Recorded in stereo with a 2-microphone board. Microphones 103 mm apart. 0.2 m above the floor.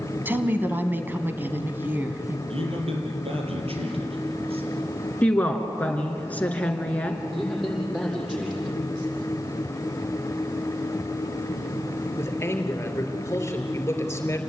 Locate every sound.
0.2 s a woman speaking: 20° right (ahead or behind), 1.7 m
2.5 s a man speaking: 75° right (ahead or behind), 5.5 m
5.2 s a woman speaking: 15° left (ahead or behind), 2.5 m
7.3 s a man speaking: centre (ahead or behind), 7.5 m
12.2 s a man speaking: 25° left (ahead or behind), 3.5 m